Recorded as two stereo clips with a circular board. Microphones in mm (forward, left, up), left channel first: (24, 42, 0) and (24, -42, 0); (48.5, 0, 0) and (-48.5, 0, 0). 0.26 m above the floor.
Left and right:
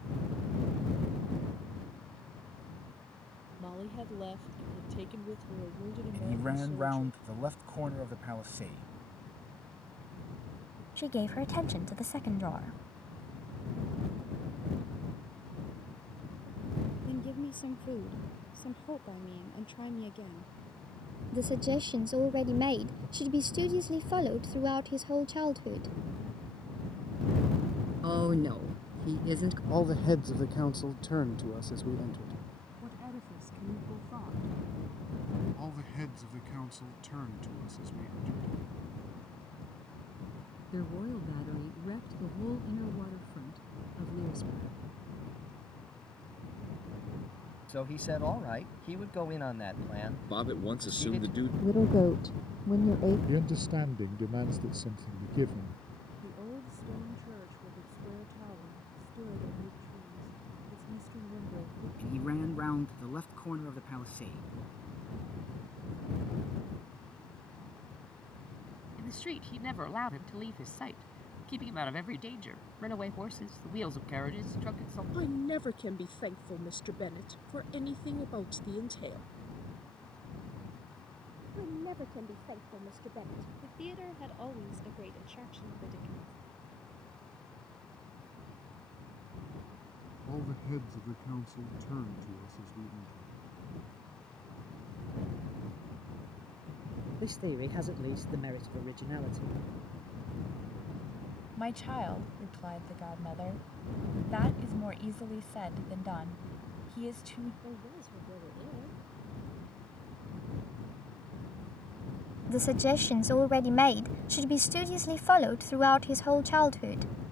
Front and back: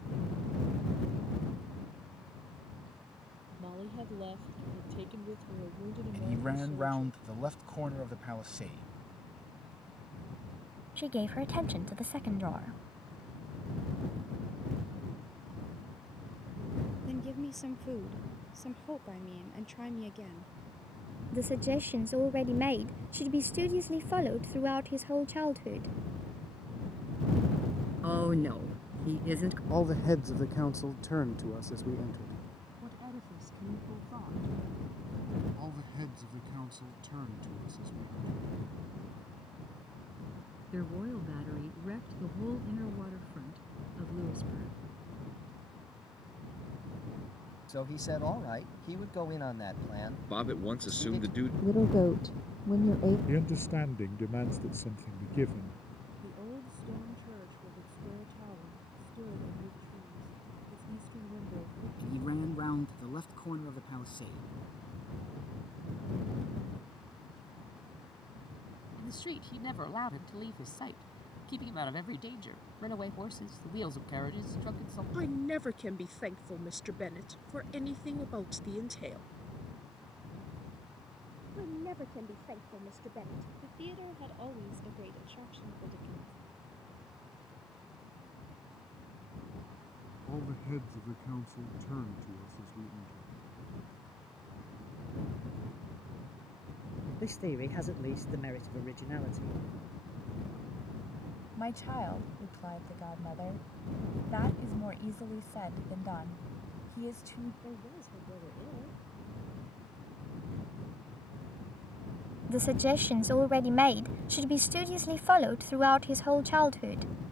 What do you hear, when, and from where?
3.6 s a woman speaking: straight behind
6.1 s a man speaking: 110° right
11.0 s a woman speaking: 120° left
17.1 s a woman speaking: 90° left
21.3 s a woman speaking: 110° right
28.0 s a woman speaking: 110° right
29.7 s a man speaking: 60° left
32.8 s a woman speaking: 145° right
35.6 s a man speaking: 175° left
40.7 s a woman speaking: 105° left
47.7 s a man speaking: 25° left
50.3 s a man speaking: 80° left
51.6 s a woman speaking: 50° left
53.3 s a man speaking: 65° right
56.2 s a woman speaking: 135° right
62.0 s a man speaking: 20° left
69.0 s a woman speaking: 15° left
75.1 s a woman speaking: 95° left
81.5 s a woman speaking: 120° right
83.6 s a woman speaking: 170° right
90.3 s a man speaking: 55° left
97.2 s a man speaking: 60° right
101.6 s a woman speaking: 10° left
107.6 s a woman speaking: 65° right
112.5 s a woman speaking: 130° left